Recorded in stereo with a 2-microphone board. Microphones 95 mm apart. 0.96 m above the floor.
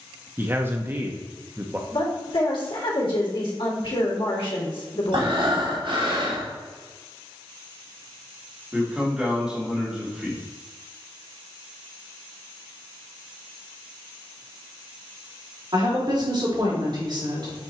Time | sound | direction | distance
0.4 | a man speaking | 20° right (ahead or behind) | 0.7 m
1.9 | a woman speaking | 60° left (ahead or behind) | 3 m
5.1 | breathing | 60° right (ahead or behind) | 1.7 m
8.7 | a man speaking | 5° right (ahead or behind) | 2.5 m
15.7 | a woman speaking | 50° right (ahead or behind) | 3.5 m